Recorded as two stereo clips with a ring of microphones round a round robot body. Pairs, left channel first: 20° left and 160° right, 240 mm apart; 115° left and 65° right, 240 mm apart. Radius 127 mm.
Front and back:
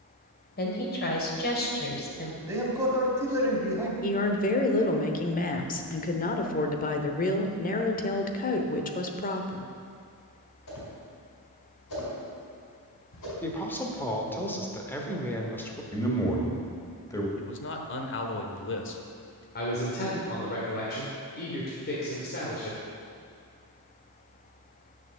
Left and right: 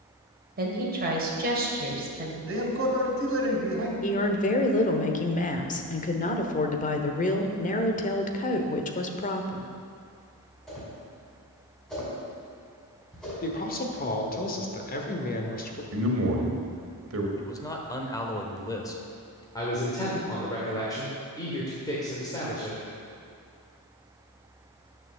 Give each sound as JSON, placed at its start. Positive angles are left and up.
{"t": 0.6, "sound": "a woman speaking", "azimuth_deg": -20, "distance_m": 2.5}
{"t": 2.5, "sound": "a man speaking", "azimuth_deg": -75, "distance_m": 2.0}
{"t": 4.0, "sound": "a woman speaking", "azimuth_deg": 65, "distance_m": 1.1}
{"t": 10.7, "sound": "a whoosh", "azimuth_deg": 25, "distance_m": 4.5}
{"t": 13.4, "sound": "a man speaking", "azimuth_deg": 100, "distance_m": 1.4}
{"t": 15.9, "sound": "a man speaking", "azimuth_deg": -55, "distance_m": 1.8}
{"t": 17.4, "sound": "a man speaking", "azimuth_deg": 40, "distance_m": 1.2}
{"t": 19.6, "sound": "a man speaking", "azimuth_deg": 45, "distance_m": 1.8}